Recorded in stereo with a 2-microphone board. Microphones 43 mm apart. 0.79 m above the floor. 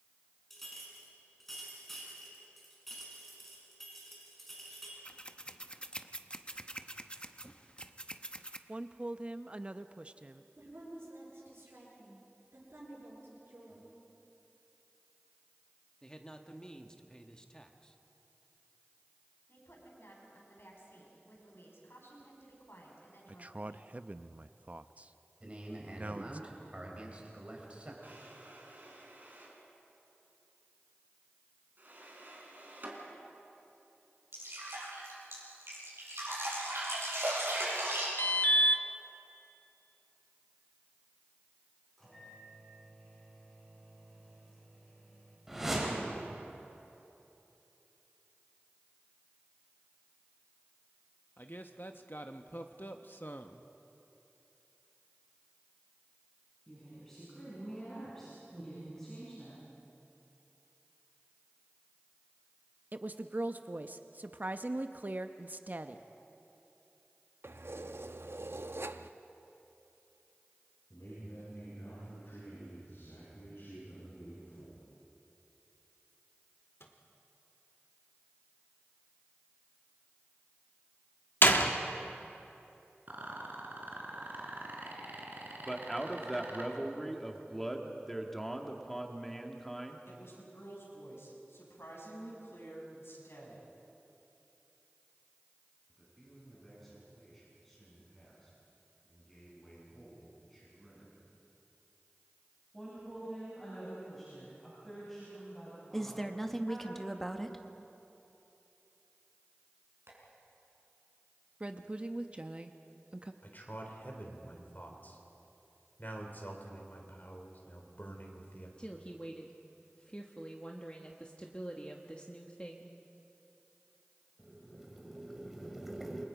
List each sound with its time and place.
0.5 s a clink: 5° left (ahead or behind), 5.5 m
5.0 s scissors: 20° left (ahead or behind), 0.8 m
8.7 s a woman speaking: 30° right (ahead or behind), 0.6 m
10.6 s a woman speaking: 85° right, 10 m
16.0 s a man speaking: 15° left (ahead or behind), 1.4 m
19.5 s a woman speaking: 70° left (ahead or behind), 5.5 m
23.3 s a man speaking: 40° right (ahead or behind), 0.5 m
25.4 s a man speaking: 25° right (ahead or behind), 4 m
28.0 s a drawer: 45° right (ahead or behind), 4 m
34.3 s dripping: 75° right (ahead or behind), 8 m
38.2 s an alarm: 50° left (ahead or behind), 1.1 m
42.0 s a microwave: 5° left (ahead or behind), 7.5 m
45.5 s a whoosh: 10° right (ahead or behind), 4 m
51.4 s a man speaking: 50° left (ahead or behind), 0.8 m
56.7 s a woman speaking: 10° left (ahead or behind), 7.5 m
62.9 s a woman speaking: 45° right (ahead or behind), 0.7 m
67.4 s keys jangling: 70° right (ahead or behind), 0.7 m
70.9 s a man speaking: 60° left (ahead or behind), 10 m
76.8 s a microwave: 75° left (ahead or behind), 1.8 m
81.4 s a door slam: 50° left (ahead or behind), 1.3 m
83.1 s a rattle: 50° right (ahead or behind), 3 m
85.7 s a man speaking: 5° left (ahead or behind), 1.8 m
90.1 s a woman speaking: 70° left (ahead or behind), 6.5 m
95.9 s a man speaking: 5° left (ahead or behind), 8 m
102.7 s a woman speaking: 5° left (ahead or behind), 6 m
105.9 s a woman speaking: 5° left (ahead or behind), 1.3 m
110.1 s tapping: 85° right, 5.5 m
111.6 s a woman speaking: 30° right (ahead or behind), 0.8 m
113.4 s a man speaking: 45° left (ahead or behind), 3.5 m
118.8 s a woman speaking: 25° left (ahead or behind), 1.1 m
124.4 s boiling: 5° right (ahead or behind), 2 m